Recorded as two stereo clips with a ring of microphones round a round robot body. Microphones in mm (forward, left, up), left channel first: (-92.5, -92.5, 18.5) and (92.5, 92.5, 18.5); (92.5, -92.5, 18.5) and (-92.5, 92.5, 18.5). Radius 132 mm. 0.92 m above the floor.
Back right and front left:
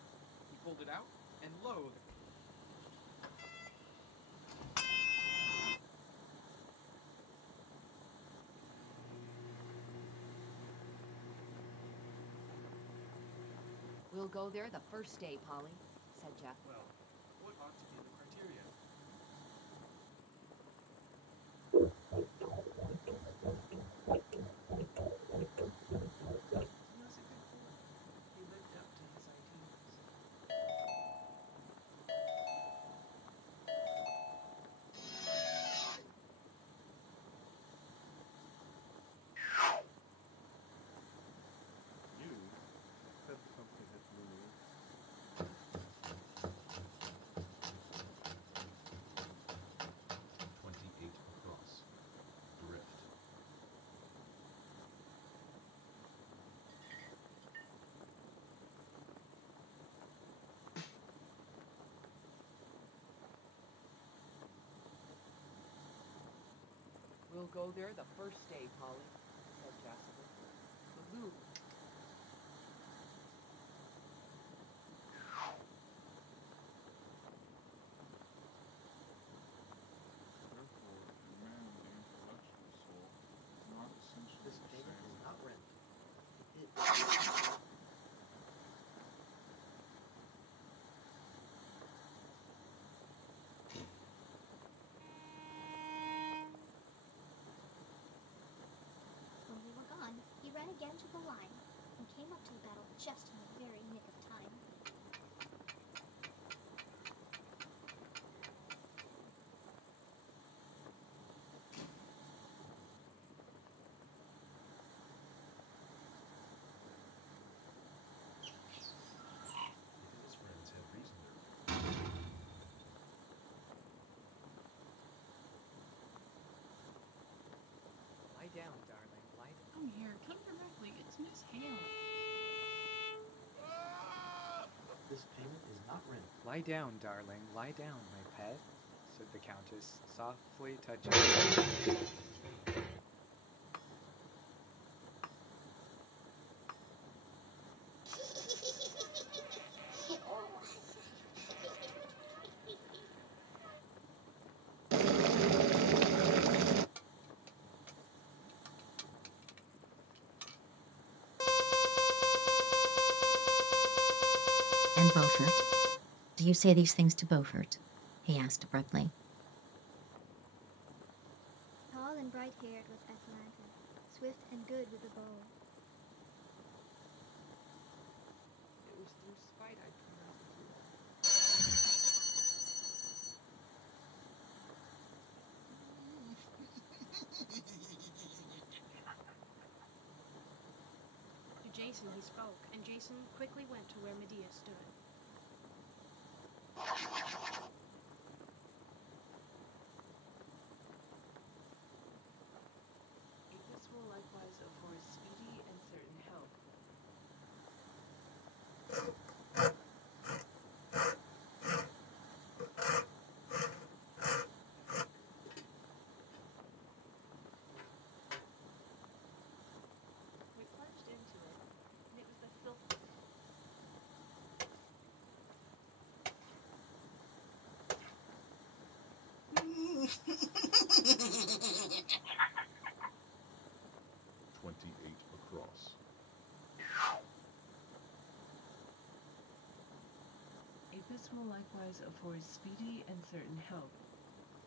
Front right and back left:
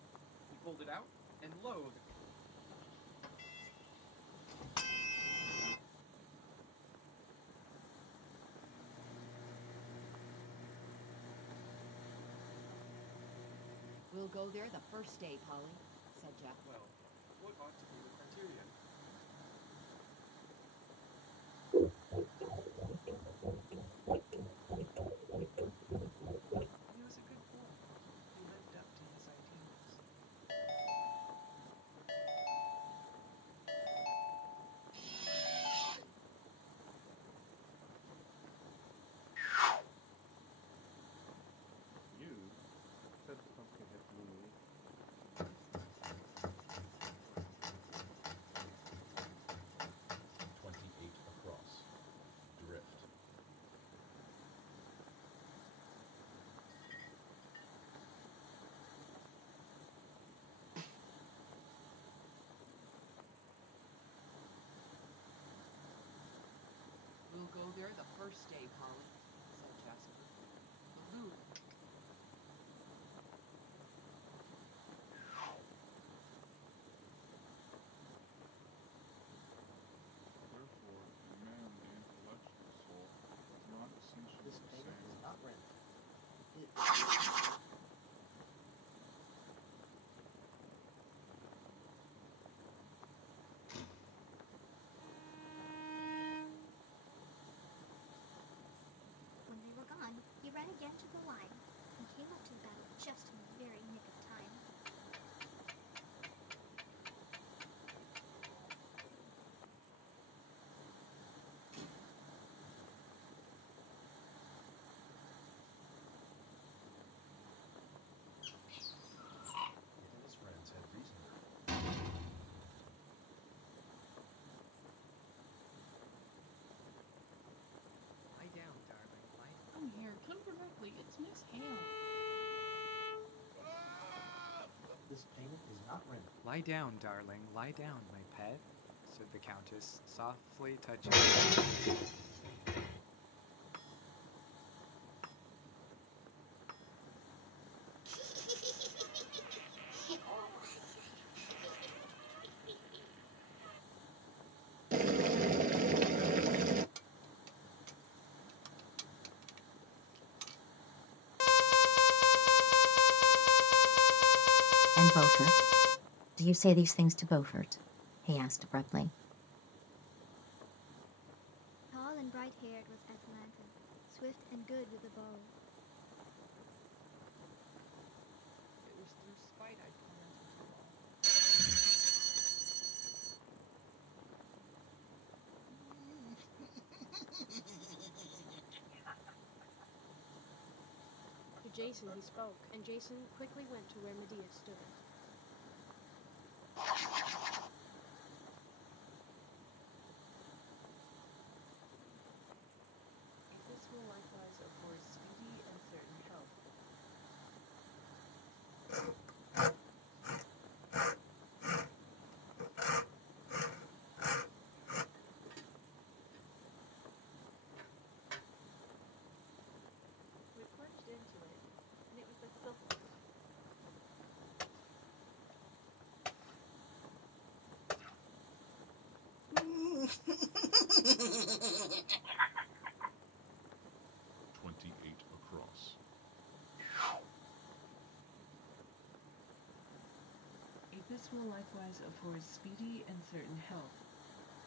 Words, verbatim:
He pulled it out, and lo, the We'll go there the first day, Polly, said Jeff. Well, what ought to be the criteria? He was a good boy. He lived up to his ideals. You could comfort Louis. Twenty-eight across. Drift. We'll go there the first day, Polly, said Jasper. The loop. Therefore, in man, the intellectual soul is not essentially this the same. This is not rent. It When they were gone, he ran again to the line and came up to the battle just in the very nick of time. His friends had reason. Lie down, darling. Lie down. Come here. Come directly. It's Miss Hale. This payment is not rented. Lie down, darling. Lie down, my pet, said the Countess, softly touching her. And Beaufort? Do you say these things to Beaufort? He asked abruptly. Tall and bright-haired was Atalanta, swift and good with the bow. It was through spite I tormented you all. To Jason he spoke, and Jason quickly went to where Medea stood. Apis will likewise afford speedy and certain help. We plunged into it, and it was the filth. Twenty-eight across. Apis will likewise afford speedy and certain help.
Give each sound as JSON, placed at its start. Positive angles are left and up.
{"t": 0.5, "sound": "a man speaking", "azimuth_deg": -130, "distance_m": 1.1}
{"t": 2.1, "sound": "a sliding door", "azimuth_deg": -110, "distance_m": 0.9}
{"t": 4.8, "sound": "breaking glass", "azimuth_deg": -115, "distance_m": 1.2}
{"t": 8.6, "sound": "a microwave", "azimuth_deg": -105, "distance_m": 1.1}
{"t": 14.1, "sound": "a woman speaking", "azimuth_deg": 135, "distance_m": 0.6}
{"t": 16.6, "sound": "a man speaking", "azimuth_deg": 65, "distance_m": 1.7}
{"t": 21.7, "sound": "scissors", "azimuth_deg": 70, "distance_m": 0.6}
{"t": 26.9, "sound": "a woman speaking", "azimuth_deg": 70, "distance_m": 2.0}
{"t": 30.5, "sound": "a ringtone", "azimuth_deg": -80, "distance_m": 1.0}
{"t": 34.9, "sound": "a zipper", "azimuth_deg": 170, "distance_m": 0.6}
{"t": 39.4, "sound": "a whoosh", "azimuth_deg": -80, "distance_m": 0.6}
{"t": 42.1, "sound": "a man speaking", "azimuth_deg": -140, "distance_m": 0.6}
{"t": 45.4, "sound": "chopping", "azimuth_deg": 15, "distance_m": 0.6}
{"t": 50.5, "sound": "a man speaking", "azimuth_deg": 55, "distance_m": 1.9}
{"t": 56.7, "sound": "a clink", "azimuth_deg": 30, "distance_m": 1.2}
{"t": 60.8, "sound": "a snare drum", "azimuth_deg": -175, "distance_m": 0.5}
{"t": 67.3, "sound": "a woman speaking", "azimuth_deg": 145, "distance_m": 1.1}
{"t": 71.5, "sound": "a dropped coin", "azimuth_deg": 50, "distance_m": 1.3}
{"t": 75.1, "sound": "a whoosh", "azimuth_deg": -110, "distance_m": 0.5}
{"t": 80.5, "sound": "a man speaking", "azimuth_deg": -175, "distance_m": 1.4}
{"t": 84.4, "sound": "a man speaking", "azimuth_deg": -115, "distance_m": 1.6}
{"t": 86.8, "sound": "writing", "azimuth_deg": 100, "distance_m": 0.9}
{"t": 93.7, "sound": "a camera shutter", "azimuth_deg": -65, "distance_m": 0.7}
{"t": 95.0, "sound": "a violin", "azimuth_deg": 100, "distance_m": 1.4}
{"t": 99.5, "sound": "a woman speaking", "azimuth_deg": 165, "distance_m": 1.0}
{"t": 104.8, "sound": "ticking", "azimuth_deg": 40, "distance_m": 0.9}
{"t": 111.7, "sound": "a camera shutter", "azimuth_deg": -155, "distance_m": 1.0}
{"t": 118.4, "sound": "a bird", "azimuth_deg": -20, "distance_m": 0.5}
{"t": 120.0, "sound": "a man speaking", "azimuth_deg": -115, "distance_m": 1.8}
{"t": 121.7, "sound": "a door slam", "azimuth_deg": 70, "distance_m": 1.5}
{"t": 128.3, "sound": "a man speaking", "azimuth_deg": -45, "distance_m": 0.9}
{"t": 129.7, "sound": "a woman speaking", "azimuth_deg": 65, "distance_m": 1.3}
{"t": 131.6, "sound": "a violin", "azimuth_deg": -125, "distance_m": 1.6}
{"t": 133.5, "sound": "crying", "azimuth_deg": 85, "distance_m": 0.6}
{"t": 135.1, "sound": "a man speaking", "azimuth_deg": 35, "distance_m": 2.0}
{"t": 136.4, "sound": "a man speaking", "azimuth_deg": -45, "distance_m": 0.5}
{"t": 141.0, "sound": "breaking glass", "azimuth_deg": -40, "distance_m": 0.9}
{"t": 143.7, "sound": "a chime", "azimuth_deg": -160, "distance_m": 1.1}
{"t": 148.1, "sound": "laughter", "azimuth_deg": 115, "distance_m": 1.1}
{"t": 154.9, "sound": "boiling", "azimuth_deg": 75, "distance_m": 0.5}
{"t": 156.9, "sound": "keys jangling", "azimuth_deg": 130, "distance_m": 0.7}
{"t": 161.4, "sound": "an alarm", "azimuth_deg": -55, "distance_m": 0.5}
{"t": 165.0, "sound": "a woman speaking", "azimuth_deg": 30, "distance_m": 0.5}
{"t": 171.9, "sound": "a woman speaking", "azimuth_deg": 0, "distance_m": 0.5}
{"t": 178.9, "sound": "a woman speaking", "azimuth_deg": 180, "distance_m": 1.1}
{"t": 181.2, "sound": "a bell", "azimuth_deg": 155, "distance_m": 0.6}
{"t": 185.7, "sound": "laughter", "azimuth_deg": 45, "distance_m": 1.2}
{"t": 191.6, "sound": "a woman speaking", "azimuth_deg": 30, "distance_m": 0.8}
{"t": 196.8, "sound": "writing", "azimuth_deg": -45, "distance_m": 0.5}
{"t": 203.5, "sound": "a woman speaking", "azimuth_deg": -150, "distance_m": 1.9}
{"t": 208.9, "sound": "sawing", "azimuth_deg": -95, "distance_m": 1.1}
{"t": 215.1, "sound": "dishes clattering", "azimuth_deg": 180, "distance_m": 1.0}
{"t": 220.6, "sound": "a woman speaking", "azimuth_deg": 35, "distance_m": 1.4}
{"t": 222.9, "sound": "hammering", "azimuth_deg": 40, "distance_m": 1.9}
{"t": 229.5, "sound": "laughter", "azimuth_deg": -145, "distance_m": 1.8}
{"t": 234.5, "sound": "a man speaking", "azimuth_deg": 150, "distance_m": 0.7}
{"t": 236.8, "sound": "a whoosh", "azimuth_deg": -155, "distance_m": 1.0}
{"t": 240.9, "sound": "a woman speaking", "azimuth_deg": -100, "distance_m": 1.4}